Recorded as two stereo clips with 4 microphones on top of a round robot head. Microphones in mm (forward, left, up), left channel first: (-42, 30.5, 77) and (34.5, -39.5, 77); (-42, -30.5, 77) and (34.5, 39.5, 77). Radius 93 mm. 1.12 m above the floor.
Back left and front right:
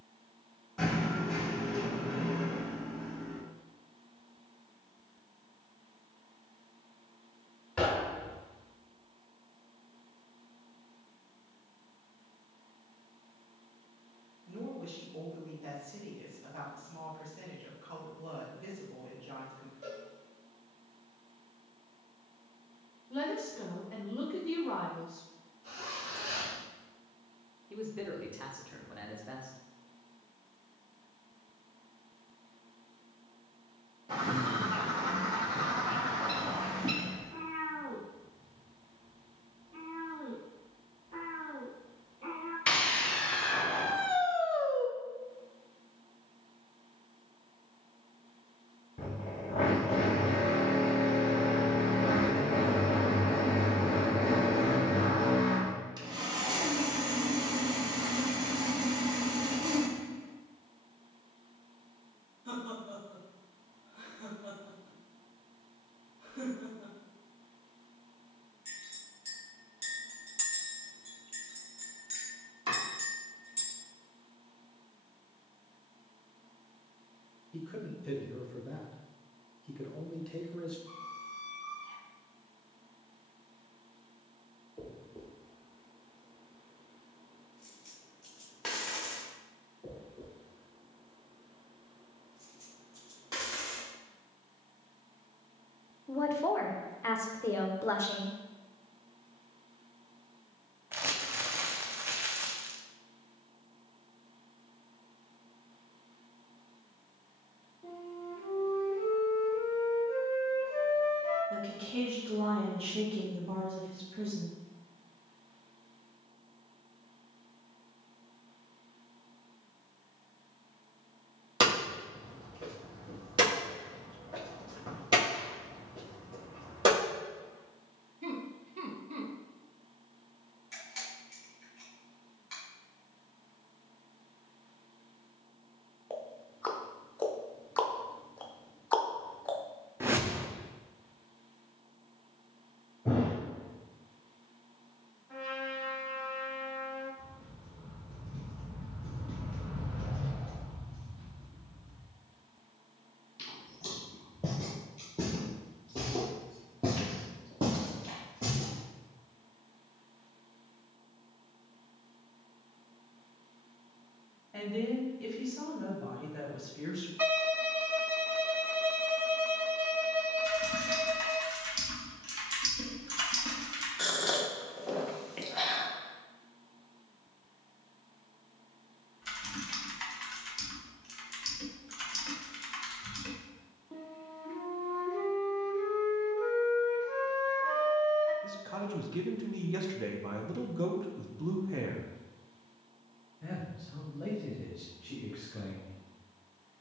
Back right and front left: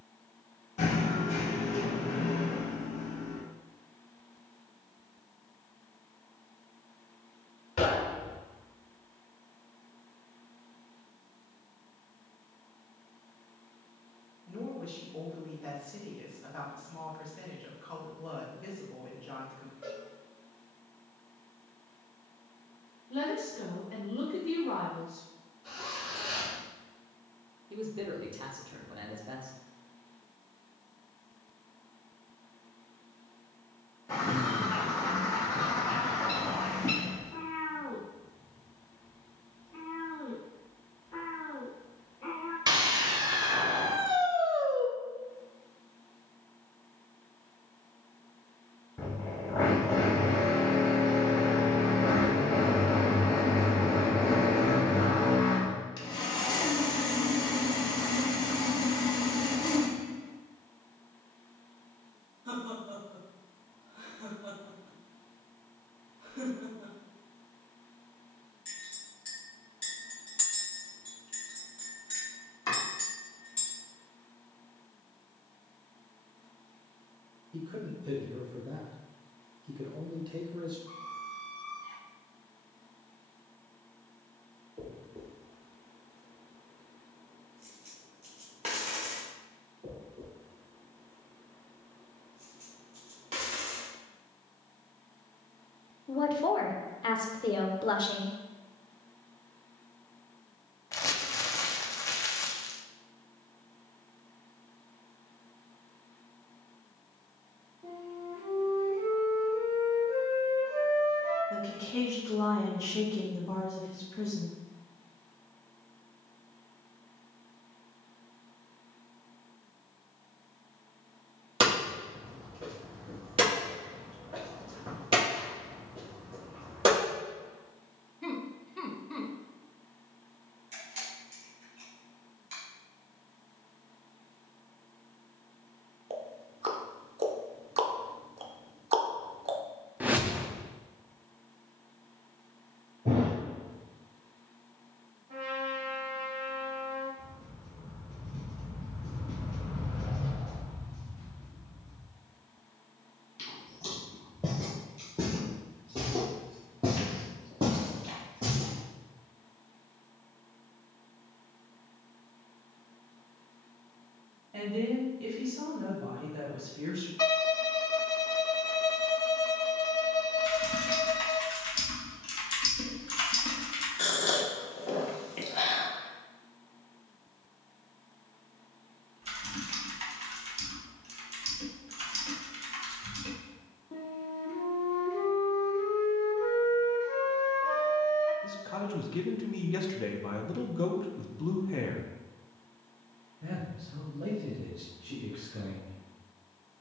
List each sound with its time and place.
0.8 s knocking: 135° right, 0.8 m
7.8 s knocking: 145° right, 1.0 m
14.5 s a woman speaking: 60° right, 1.4 m
19.8 s a cowbell: 30° right, 1.3 m
23.1 s a woman speaking: 155° right, 0.7 m
25.6 s a zipper: 50° right, 1.8 m
27.7 s a man speaking: 30° left, 0.9 m
34.1 s a bird: 80° right, 0.5 m
37.2 s a cat meowing: 75° right, 2 m
42.7 s a scream: 65° left, 0.9 m
49.0 s a drill: 165° left, 0.7 m
56.0 s sawing: 90° right, 0.7 m
62.5 s laughter: 5° right, 1.7 m
68.7 s a clink: 60° right, 1.6 m
72.7 s chopping: 80° right, 1.7 m
77.5 s a man speaking: 60° left, 1.0 m
80.9 s a squeak: 90° right, 1.4 m
84.8 s a dropped coin: 55° left, 0.7 m
89.8 s a dropped coin: 15° left, 1.7 m
96.1 s a woman speaking: 165° right, 0.7 m
100.9 s crumpling: 95° right, 0.6 m
107.8 s a flute: 85° left, 0.8 m
111.5 s a woman speaking: 75° right, 1.0 m
121.6 s hammering: 5° left, 1.5 m
128.2 s laughter: 50° right, 0.6 m
130.7 s a camera shutter: 45° left, 1.9 m
136.1 s ticking: 60° left, 0.5 m
140.0 s a whoosh: 10° right, 0.6 m
143.1 s a thud: 55° left, 1.2 m
145.3 s a trumpet: 55° left, 1.2 m
147.2 s a rattle: 80° right, 1.2 m
153.4 s footsteps: straight behind, 1.3 m; by 158.7 s straight ahead, 2.5 m
164.5 s a woman speaking: 45° left, 1.6 m
167.2 s a violin: 105° right, 0.6 m
170.4 s typing on a keyboard: 90° right, 0.7 m
174.0 s a gasp: 130° right, 0.8 m
179.2 s typing on a keyboard: 45° left, 1.0 m
183.9 s a flute: 120° right, 0.8 m
188.4 s a man speaking: 90° right, 0.6 m
193.4 s a man speaking: 50° left, 1.0 m